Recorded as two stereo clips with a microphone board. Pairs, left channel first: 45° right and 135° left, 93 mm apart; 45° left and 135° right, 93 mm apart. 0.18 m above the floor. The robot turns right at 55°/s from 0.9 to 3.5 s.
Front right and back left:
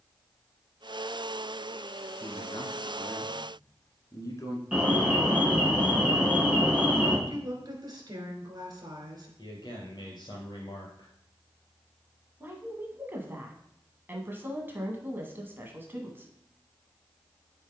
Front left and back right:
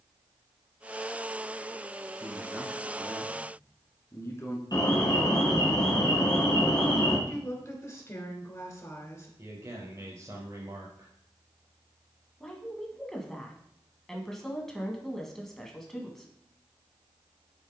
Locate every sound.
2.2 s a man speaking: 80° right, 1.8 m; by 4.6 s 5° right, 1.8 m
4.7 s an alarm: 60° left, 3 m
7.3 s a woman speaking: 95° left, 2.5 m
9.4 s a man speaking: 80° right, 3 m
12.4 s a woman speaking: 125° left, 1.7 m